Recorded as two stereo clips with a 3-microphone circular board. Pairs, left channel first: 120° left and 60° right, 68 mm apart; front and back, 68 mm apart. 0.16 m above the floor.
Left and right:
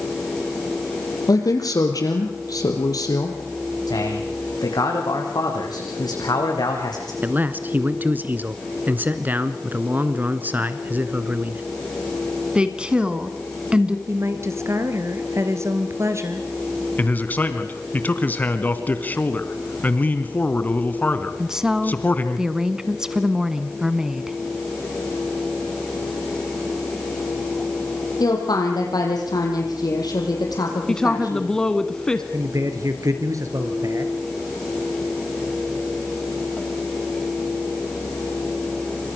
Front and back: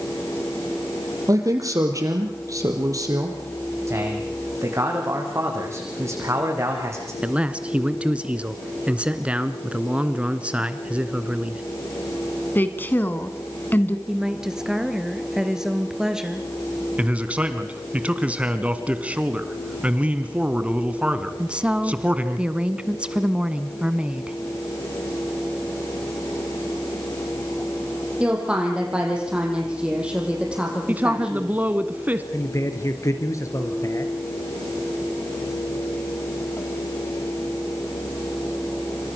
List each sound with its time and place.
1.3 s a woman speaking: 145° left, 4.5 m
3.9 s a man speaking: 135° left, 7.5 m
7.2 s a man speaking: 110° right, 1.5 m
12.6 s a woman speaking: 5° right, 1.7 m
14.1 s a woman speaking: 100° right, 2.5 m
17.0 s a man speaking: 140° left, 1.6 m
21.4 s a woman speaking: 130° right, 1.1 m
28.2 s a woman speaking: 105° left, 6.5 m
30.9 s a woman speaking: 175° right, 1.2 m
32.3 s a man speaking: 35° right, 3 m